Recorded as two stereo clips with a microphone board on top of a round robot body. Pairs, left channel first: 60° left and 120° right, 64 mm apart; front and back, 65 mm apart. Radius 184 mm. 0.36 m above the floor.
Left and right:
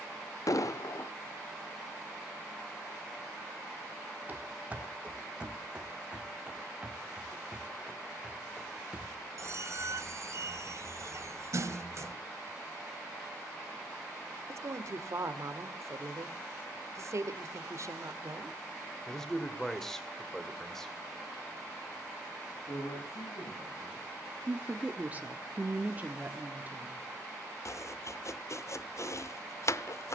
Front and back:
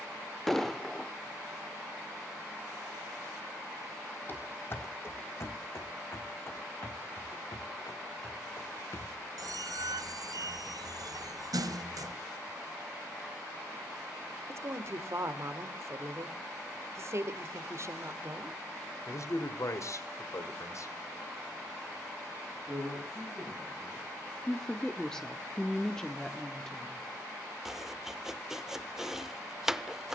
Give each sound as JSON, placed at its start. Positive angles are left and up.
{"t": 0.5, "sound": "an explosion", "azimuth_deg": 85, "distance_m": 0.6}
{"t": 4.3, "sound": "running footsteps", "azimuth_deg": -60, "distance_m": 1.1}
{"t": 9.4, "sound": "a squeak", "azimuth_deg": -160, "distance_m": 1.3}
{"t": 14.5, "sound": "a woman speaking", "azimuth_deg": -145, "distance_m": 1.9}
{"t": 19.1, "sound": "a man speaking", "azimuth_deg": -25, "distance_m": 2.5}
{"t": 22.7, "sound": "a man speaking", "azimuth_deg": 95, "distance_m": 6.5}
{"t": 24.5, "sound": "a woman speaking", "azimuth_deg": -75, "distance_m": 1.5}
{"t": 27.6, "sound": "chopping", "azimuth_deg": 95, "distance_m": 0.7}